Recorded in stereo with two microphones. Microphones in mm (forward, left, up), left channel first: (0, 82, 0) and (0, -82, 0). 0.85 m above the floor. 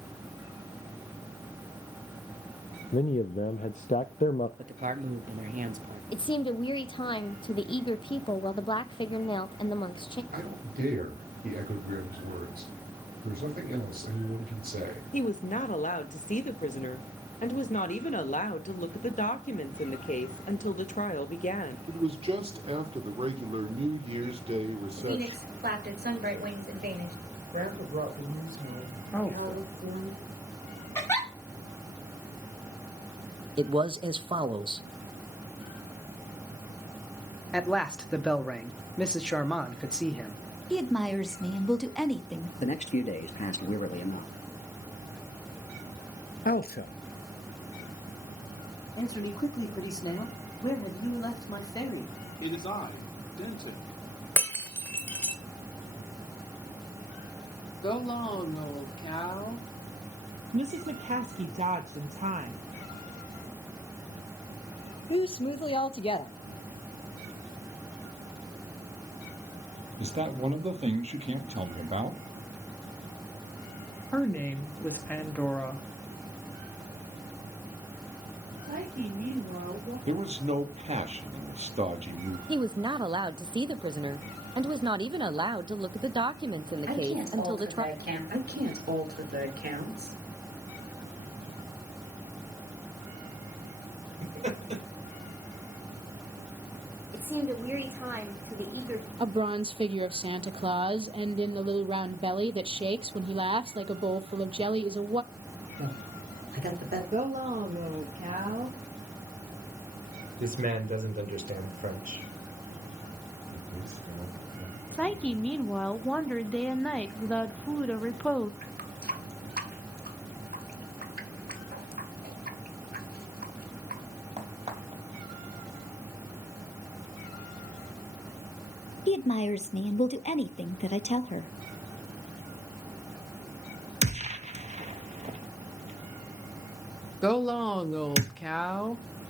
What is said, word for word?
Many of them had stacked their muck, but the cart moved and their hands parted. It seemed a weary time to the eager people while the black figure knelt and the monks checked. I don't dare, he echoed Grimm's words. There's nothing else anyone can say. He was not allowed to see the prisoner, and was not even allowed to look at the documents in the case until the trial began. It was just after the regular New Year's Day reception. Phoenix flapped its sunbright wings and vanished. Grandpa brought the news home. Oh. It was as follows. At last the bell rang. Missus Charmant could see him. He admires me and will do anything. The next few days passed wearily enough. Elsa. Answer me quickly, pretty snail. Where have you left my fairy? It is I, Denton. Go long, old cow. Missus McCaskey dodged in time. Move smoothly altogether. Is that one of the things you can't tell me about? Her name was Pandora. There was no passion in the stodgy youth. He was not allowed to see the prisoner, and was not even allowed to look at the documents in the I case until the trial. I can't alter the accounts. It seemed a weary time to the eager... A bronze figure of Santa Claus, and in the little round belly that shakes when he laughs like a bowl full of jelly is a what? Oh, I got the bell. Go on, old cow. This man doesn't understand French. Psyche, meanwhile, wandered day and night without food or repose. He admires me and will do anything that I tell her. Go long, old cow.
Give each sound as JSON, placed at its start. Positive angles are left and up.
{"t": 2.9, "sound": "a man speaking", "side_deg": 50, "distance_m": 0.5}
{"t": 4.6, "sound": "a man speaking", "side_deg": -55, "distance_m": 1.2}
{"t": 6.1, "sound": "a woman speaking", "side_deg": 30, "distance_m": 0.7}
{"t": 10.3, "sound": "a man speaking", "side_deg": -65, "distance_m": 4.5}
{"t": 15.1, "sound": "a woman speaking", "side_deg": 50, "distance_m": 1.2}
{"t": 21.9, "sound": "a man speaking", "side_deg": -35, "distance_m": 2.0}
{"t": 25.0, "sound": "a woman speaking", "side_deg": -75, "distance_m": 3.5}
{"t": 27.5, "sound": "a woman speaking", "side_deg": -60, "distance_m": 4.0}
{"t": 29.1, "sound": "a man speaking", "side_deg": 10, "distance_m": 1.3}
{"t": 30.9, "sound": "a giggle", "side_deg": 15, "distance_m": 4.5}
{"t": 33.6, "sound": "a man speaking", "side_deg": -30, "distance_m": 0.8}
{"t": 37.5, "sound": "a man speaking", "side_deg": 5, "distance_m": 1.3}
{"t": 40.7, "sound": "a woman speaking", "side_deg": 5, "distance_m": 1.0}
{"t": 42.6, "sound": "a man speaking", "side_deg": 45, "distance_m": 1.0}
{"t": 46.5, "sound": "a man speaking", "side_deg": 65, "distance_m": 0.7}
{"t": 49.0, "sound": "a man speaking", "side_deg": 20, "distance_m": 2.5}
{"t": 52.4, "sound": "a man speaking", "side_deg": 30, "distance_m": 2.0}
{"t": 54.4, "sound": "breaking glass", "side_deg": 10, "distance_m": 1.4}
{"t": 57.8, "sound": "a woman speaking", "side_deg": 30, "distance_m": 2.0}
{"t": 60.5, "sound": "a woman speaking", "side_deg": -45, "distance_m": 0.8}
{"t": 65.1, "sound": "a woman speaking", "side_deg": 35, "distance_m": 0.8}
{"t": 70.0, "sound": "a man speaking", "side_deg": -40, "distance_m": 1.8}
{"t": 74.1, "sound": "a woman speaking", "side_deg": 10, "distance_m": 1.4}
{"t": 78.6, "sound": "a woman speaking", "side_deg": -65, "distance_m": 3.5}
{"t": 80.1, "sound": "a man speaking", "side_deg": -40, "distance_m": 1.5}
{"t": 82.5, "sound": "a woman speaking", "side_deg": -30, "distance_m": 0.5}
{"t": 86.9, "sound": "a woman speaking", "side_deg": -75, "distance_m": 5.0}
{"t": 88.3, "sound": "a woman speaking", "side_deg": -75, "distance_m": 3.0}
{"t": 94.2, "sound": "laughter", "side_deg": -45, "distance_m": 4.0}
{"t": 97.1, "sound": "a woman speaking", "side_deg": -15, "distance_m": 2.0}
{"t": 99.2, "sound": "a woman speaking", "side_deg": -35, "distance_m": 0.7}
{"t": 105.8, "sound": "a man speaking", "side_deg": -65, "distance_m": 2.5}
{"t": 107.1, "sound": "a woman speaking", "side_deg": -45, "distance_m": 1.4}
{"t": 110.4, "sound": "a man speaking", "side_deg": -55, "distance_m": 2.5}
{"t": 113.5, "sound": "a man speaking", "side_deg": -20, "distance_m": 7.5}
{"t": 114.9, "sound": "a woman speaking", "side_deg": 5, "distance_m": 0.8}
{"t": 118.6, "sound": "a running tap", "side_deg": -70, "distance_m": 1.3}
{"t": 124.4, "sound": "a crack", "side_deg": -45, "distance_m": 3.0}
{"t": 129.1, "sound": "a woman speaking", "side_deg": 45, "distance_m": 0.8}
{"t": 134.0, "sound": "a gunshot", "side_deg": -45, "distance_m": 1.0}
{"t": 137.2, "sound": "a woman speaking", "side_deg": 0, "distance_m": 1.0}